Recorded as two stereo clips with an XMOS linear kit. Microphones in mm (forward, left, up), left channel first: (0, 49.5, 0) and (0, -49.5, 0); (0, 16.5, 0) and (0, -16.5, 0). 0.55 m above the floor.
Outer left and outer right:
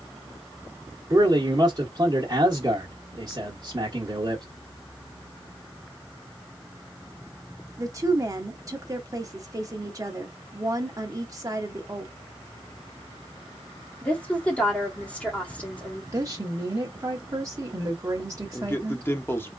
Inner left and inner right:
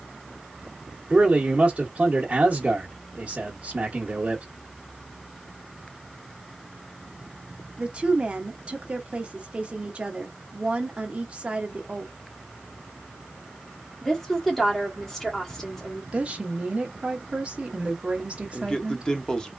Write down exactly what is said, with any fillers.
Surely you must have plundered Asgard, they said, smacking their lips. The two men took their places facing each other, one on each side of the oak. This was the daughter of Mister Austen's own... Does she mean it? Cried Percy in the greatest excitement. And get the dimples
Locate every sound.
1.1 s a man speaking: 40° right (ahead or behind), 1.0 m
7.8 s a woman speaking: 35° right (ahead or behind), 0.9 m
14.0 s a woman speaking: 15° left (ahead or behind), 1.4 m
16.1 s a woman speaking: 30° right (ahead or behind), 0.8 m
18.5 s a man speaking: 20° left (ahead or behind), 0.9 m